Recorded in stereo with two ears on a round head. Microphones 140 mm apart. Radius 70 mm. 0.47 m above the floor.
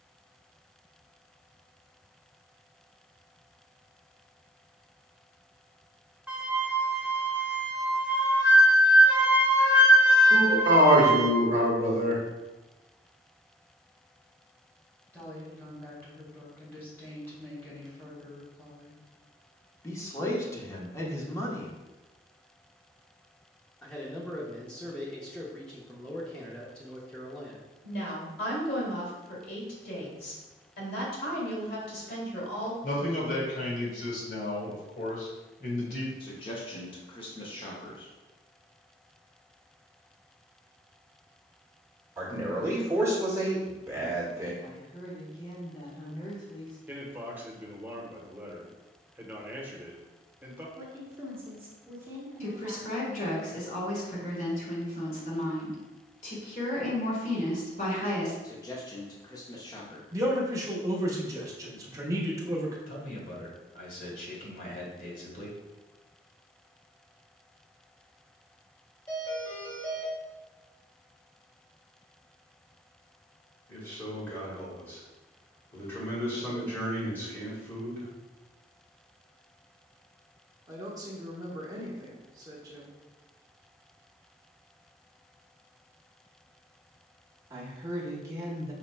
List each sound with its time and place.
6.3 s a flute: 10° right (ahead or behind), 0.8 m
10.3 s a man speaking: 45° right (ahead or behind), 1.0 m
15.1 s a woman speaking: 15° left (ahead or behind), 1.4 m
19.8 s a man speaking: 20° left (ahead or behind), 0.8 m
23.8 s a man speaking: 5° left (ahead or behind), 0.7 m
27.8 s a woman speaking: 70° left (ahead or behind), 1.8 m
32.8 s a man speaking: 55° left (ahead or behind), 1.9 m
36.2 s a man speaking: 35° left (ahead or behind), 0.9 m
42.2 s a man speaking: 15° right (ahead or behind), 1.1 m
44.6 s a woman speaking: 30° left (ahead or behind), 0.9 m
46.9 s a man speaking: 10° right (ahead or behind), 0.8 m
50.8 s a woman speaking: 15° right (ahead or behind), 1.3 m
52.4 s a woman speaking: 50° left (ahead or behind), 1.8 m
58.4 s a man speaking: 25° left (ahead or behind), 0.7 m
60.1 s a man speaking: 20° right (ahead or behind), 0.9 m
62.9 s a man speaking: 60° left (ahead or behind), 1.6 m
69.1 s a doorbell: 25° left (ahead or behind), 2 m
73.7 s a man speaking: 15° left (ahead or behind), 1.4 m
80.7 s a woman speaking: 25° right (ahead or behind), 1.0 m
87.5 s a woman speaking: 20° right (ahead or behind), 1.0 m